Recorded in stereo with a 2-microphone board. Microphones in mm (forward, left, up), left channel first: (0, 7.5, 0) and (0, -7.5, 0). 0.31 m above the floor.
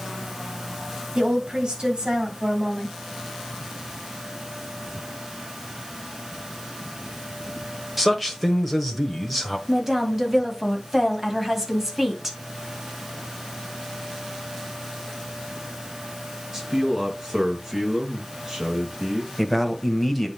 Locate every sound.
1.1 s a woman speaking: 50° right (ahead or behind), 2.5 m
8.0 s a man speaking: 5° right (ahead or behind), 1.2 m
9.7 s a woman speaking: 15° right (ahead or behind), 2.0 m
16.5 s a man speaking: 25° right (ahead or behind), 2.5 m
19.4 s a man speaking: centre (ahead or behind), 1.3 m